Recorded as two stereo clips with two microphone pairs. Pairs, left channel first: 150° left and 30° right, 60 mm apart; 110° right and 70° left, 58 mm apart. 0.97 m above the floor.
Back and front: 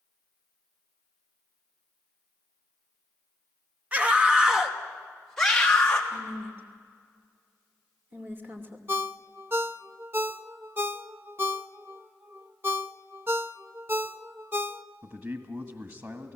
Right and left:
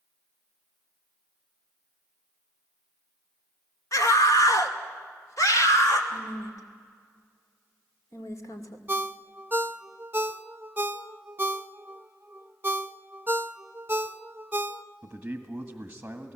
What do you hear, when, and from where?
3.9 s a scream: 95° right, 2 m; by 6.0 s 135° right, 3.5 m
6.1 s a woman speaking: 90° right, 2.5 m
8.9 s a ringtone: 15° left, 0.7 m
15.0 s a man speaking: straight ahead, 1.8 m